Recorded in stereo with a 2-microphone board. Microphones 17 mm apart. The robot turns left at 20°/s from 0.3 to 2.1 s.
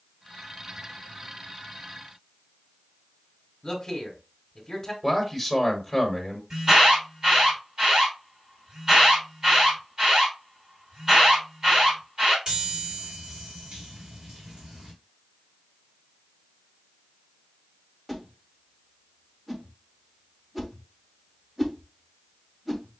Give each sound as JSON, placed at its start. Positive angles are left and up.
{"t": 3.6, "sound": "a man speaking", "side_deg": 25, "distance_m": 1.4}
{"t": 5.0, "sound": "a man speaking", "side_deg": 0, "distance_m": 1.4}
{"t": 6.5, "sound": "an alarm", "side_deg": -40, "distance_m": 2.0}
{"t": 12.5, "sound": "a chime", "side_deg": -50, "distance_m": 2.0}
{"t": 18.1, "sound": "a whoosh", "side_deg": -10, "distance_m": 0.8}